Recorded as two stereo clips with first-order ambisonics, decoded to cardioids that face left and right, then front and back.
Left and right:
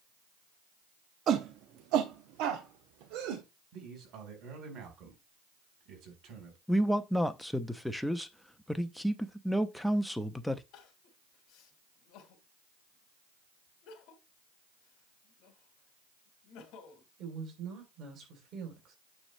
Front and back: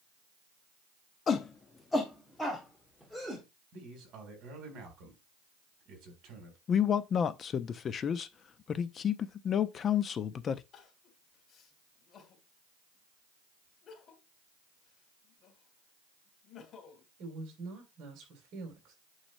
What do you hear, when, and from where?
1.3 s a shout: 50° right, 0.7 m; by 3.4 s 90° right, 1.8 m
3.7 s a man speaking: 135° right, 4 m
6.7 s a man speaking: 5° left, 0.6 m
10.7 s crying: 55° left, 2 m
17.2 s a woman speaking: 140° right, 3 m